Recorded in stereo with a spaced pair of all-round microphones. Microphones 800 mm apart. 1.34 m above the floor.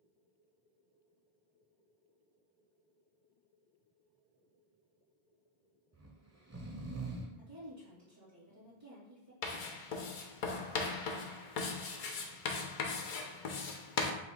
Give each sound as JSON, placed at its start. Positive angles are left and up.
{"t": 5.9, "sound": "snoring", "side_deg": -20, "distance_m": 0.6}
{"t": 7.4, "sound": "a woman speaking", "side_deg": -60, "distance_m": 1.8}
{"t": 9.4, "sound": "writing", "side_deg": 80, "distance_m": 0.7}